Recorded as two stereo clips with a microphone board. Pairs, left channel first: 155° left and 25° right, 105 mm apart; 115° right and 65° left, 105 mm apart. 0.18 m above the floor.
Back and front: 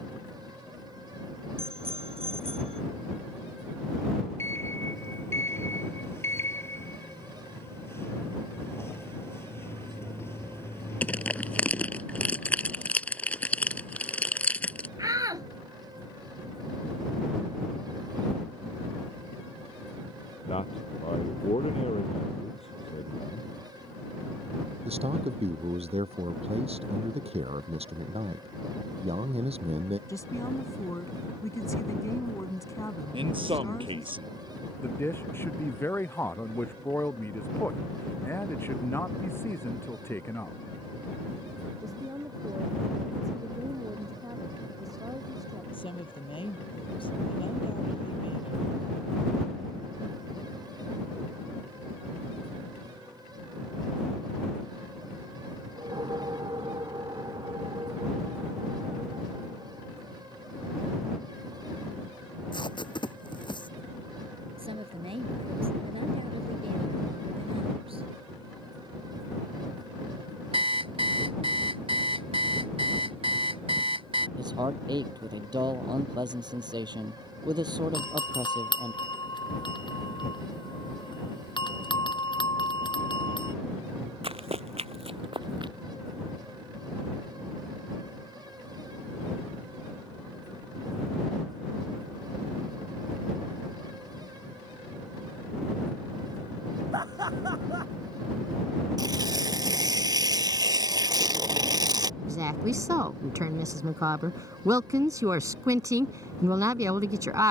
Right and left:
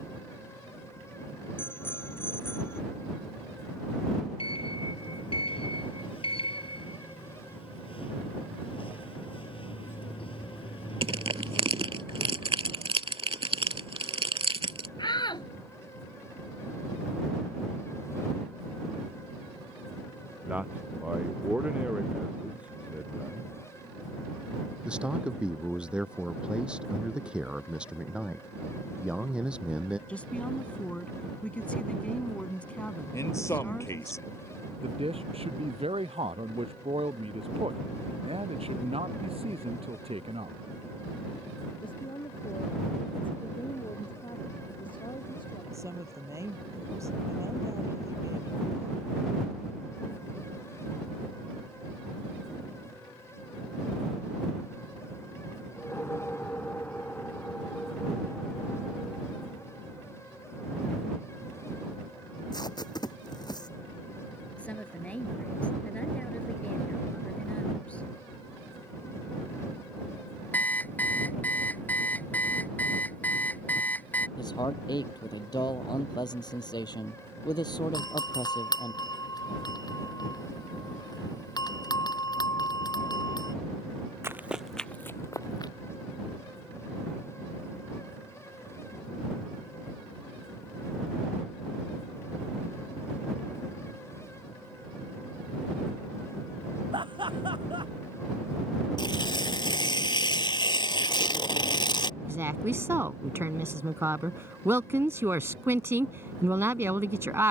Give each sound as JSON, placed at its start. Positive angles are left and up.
{"t": 1.6, "sound": "a bicycle bell", "azimuth_deg": -45}
{"t": 4.4, "sound": "a sliding door", "azimuth_deg": -135}
{"t": 11.0, "sound": "crushing", "azimuth_deg": 85}
{"t": 15.0, "sound": "a shout", "azimuth_deg": -75}
{"t": 20.5, "sound": "a man speaking", "azimuth_deg": 145}
{"t": 24.9, "sound": "a man speaking", "azimuth_deg": -15}
{"t": 30.1, "sound": "a woman speaking", "azimuth_deg": 180}
{"t": 33.1, "sound": "a man speaking", "azimuth_deg": -50}
{"t": 34.8, "sound": "a man speaking", "azimuth_deg": 90}
{"t": 41.8, "sound": "a woman speaking", "azimuth_deg": -75}
{"t": 45.7, "sound": "a woman speaking", "azimuth_deg": 130}
{"t": 55.8, "sound": "a whoosh", "azimuth_deg": -45}
{"t": 62.5, "sound": "tape being pulled", "azimuth_deg": -160}
{"t": 64.6, "sound": "a woman speaking", "azimuth_deg": -35}
{"t": 70.5, "sound": "an alarm clock", "azimuth_deg": -40}
{"t": 74.4, "sound": "a man speaking", "azimuth_deg": -65}
{"t": 77.9, "sound": "a doorbell", "azimuth_deg": -160}
{"t": 84.2, "sound": "running footsteps", "azimuth_deg": 0}
{"t": 96.9, "sound": "laughter", "azimuth_deg": 30}
{"t": 99.0, "sound": "tearing paper", "azimuth_deg": -70}
{"t": 102.2, "sound": "a woman speaking", "azimuth_deg": 15}